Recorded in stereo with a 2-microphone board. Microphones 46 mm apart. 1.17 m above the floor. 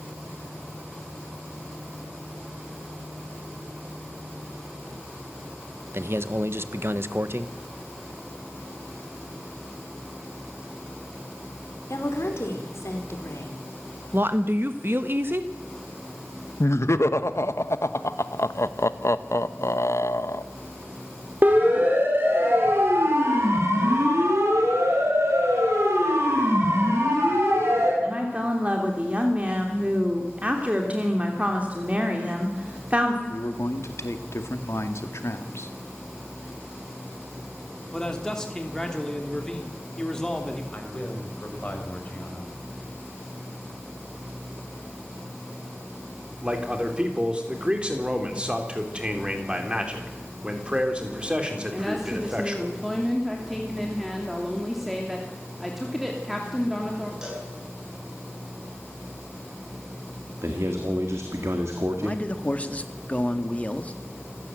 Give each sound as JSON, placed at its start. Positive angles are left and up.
{"t": 5.9, "sound": "a man speaking", "side_deg": -55, "distance_m": 1.2}
{"t": 11.9, "sound": "a woman speaking", "side_deg": 75, "distance_m": 4.5}
{"t": 14.1, "sound": "a woman speaking", "side_deg": -50, "distance_m": 1.1}
{"t": 16.6, "sound": "laughter", "side_deg": 75, "distance_m": 1.3}
{"t": 21.4, "sound": "a siren", "side_deg": -40, "distance_m": 6.0}
{"t": 28.0, "sound": "a woman speaking", "side_deg": -30, "distance_m": 3.0}
{"t": 33.3, "sound": "a man speaking", "side_deg": 75, "distance_m": 2.0}
{"t": 37.9, "sound": "a man speaking", "side_deg": 15, "distance_m": 2.5}
{"t": 40.7, "sound": "a man speaking", "side_deg": 35, "distance_m": 5.5}
{"t": 46.4, "sound": "a man speaking", "side_deg": -20, "distance_m": 4.0}
{"t": 51.7, "sound": "a woman speaking", "side_deg": 0, "distance_m": 3.0}
{"t": 57.2, "sound": "a cowbell", "side_deg": -15, "distance_m": 8.5}
{"t": 60.4, "sound": "a man speaking", "side_deg": -85, "distance_m": 2.0}
{"t": 62.0, "sound": "a man speaking", "side_deg": 30, "distance_m": 1.8}